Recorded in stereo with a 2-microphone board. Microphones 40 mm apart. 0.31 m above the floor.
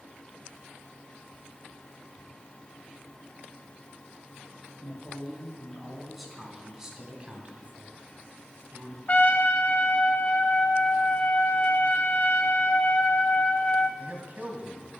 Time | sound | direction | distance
4.8 | a man speaking | 10° left (ahead or behind) | 5 m
9.1 | a trumpet | 35° left (ahead or behind) | 0.9 m
14.0 | a man speaking | 40° right (ahead or behind) | 1.9 m